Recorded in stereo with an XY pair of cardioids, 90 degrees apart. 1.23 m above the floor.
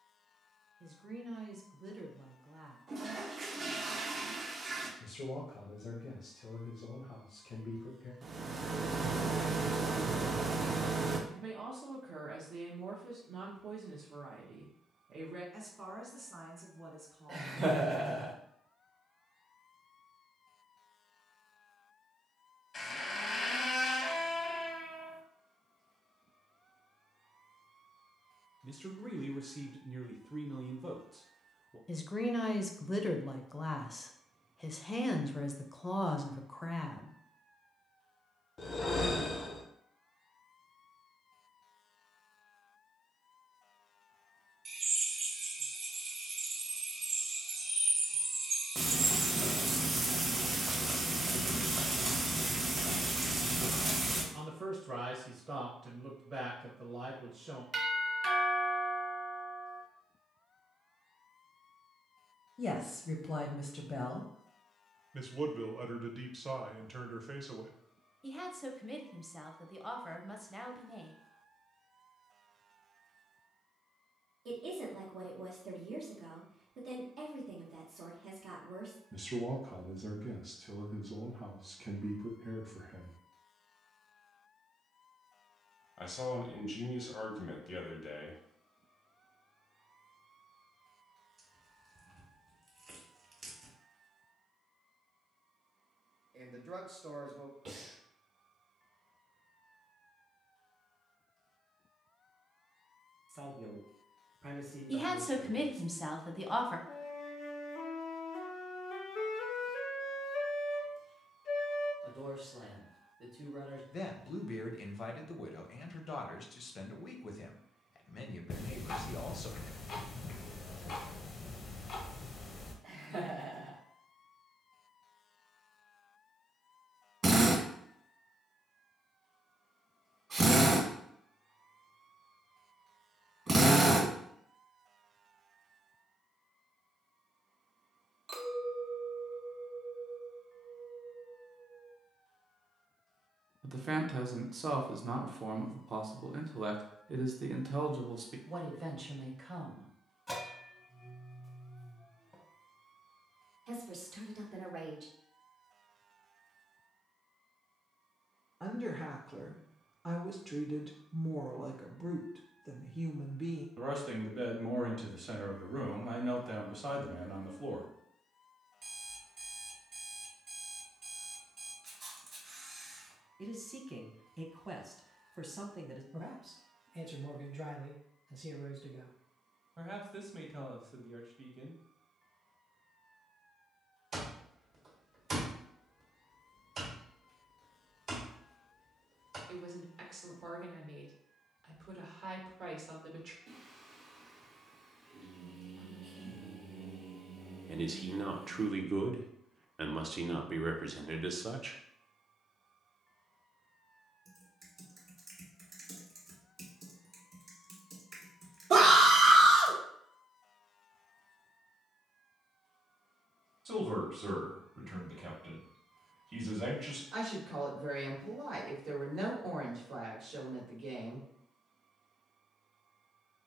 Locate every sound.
0.8 s a woman speaking: 45° right, 0.8 m
2.9 s a toilet flushing: 50° right, 0.7 m
5.0 s a man speaking: 65° left, 0.7 m
8.2 s a rattle: 45° right, 0.6 m
11.3 s a woman speaking: 65° right, 0.8 m
15.5 s a woman speaking: 35° right, 1.3 m
17.3 s laughter: 55° right, 1.1 m
22.7 s a squeak: 45° left, 0.7 m
28.6 s a man speaking: 10° right, 0.6 m
31.9 s a woman speaking: 20° left, 0.5 m
38.6 s a whoosh: 45° left, 0.5 m
44.6 s a drill: 60° right, 0.8 m
48.8 s frying: 40° right, 1.0 m
54.3 s a man speaking: 40° right, 0.9 m
57.7 s a doorbell: 40° right, 1.5 m
62.6 s a woman speaking: 40° left, 0.6 m
65.1 s a man speaking: 30° right, 0.7 m
68.2 s a woman speaking: 5° left, 0.6 m
74.5 s a woman speaking: 70° right, 0.8 m
79.1 s a man speaking: 30° right, 1.0 m
86.0 s a man speaking: 60° left, 0.7 m
91.4 s tearing paper: 50° right, 1.5 m
96.3 s a man speaking: 55° right, 1.3 m
97.7 s breathing: 65° right, 1.4 m
103.3 s a man speaking: 35° right, 1.2 m
104.9 s a woman speaking: 5° left, 0.7 m
106.9 s a flute: 65° left, 0.5 m
112.0 s a man speaking: 50° right, 1.2 m
113.9 s a man speaking: 55° left, 0.6 m
118.5 s ticking: 60° left, 0.7 m
122.8 s laughter: 60° right, 1.1 m
127.2 s a drill: 45° right, 1.4 m
138.3 s a clink: 55° right, 0.8 m
143.6 s a man speaking: 50° right, 0.7 m
148.5 s a woman speaking: 45° right, 1.1 m
150.3 s a bell: 10° left, 0.7 m
153.7 s a woman speaking: 65° right, 1.2 m
158.6 s a woman speaking: 20° right, 0.6 m
163.8 s a man speaking: 55° right, 1.4 m
168.8 s an alarm clock: 50° right, 1.1 m
171.8 s a camera shutter: 45° right, 1.5 m
173.4 s a man speaking: 20° right, 0.9 m
176.1 s a man speaking: 30° right, 1.0 m
179.8 s a man speaking: 35° right, 1.0 m
184.1 s an alarm clock: 55° right, 1.3 m
189.5 s a woman speaking: 65° right, 1.2 m
193.5 s singing: 60° right, 1.1 m
197.7 s a man speaking: 40° right, 0.6 m
204.2 s typing on a keyboard: 40° right, 1.4 m
208.7 s a scream: 70° right, 1.1 m
213.7 s a man speaking: 45° right, 1.2 m
217.1 s a woman speaking: 70° right, 1.3 m